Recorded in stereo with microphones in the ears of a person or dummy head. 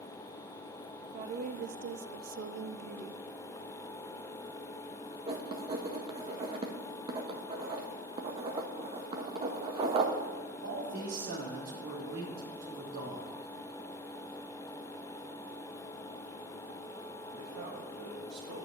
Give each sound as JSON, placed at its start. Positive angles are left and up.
{"t": 1.1, "sound": "a woman speaking", "side_deg": -35, "distance_m": 0.6}
{"t": 5.3, "sound": "writing", "side_deg": -30, "distance_m": 1.4}
{"t": 10.6, "sound": "a man speaking", "side_deg": -55, "distance_m": 4.0}
{"t": 17.3, "sound": "a man speaking", "side_deg": -75, "distance_m": 4.0}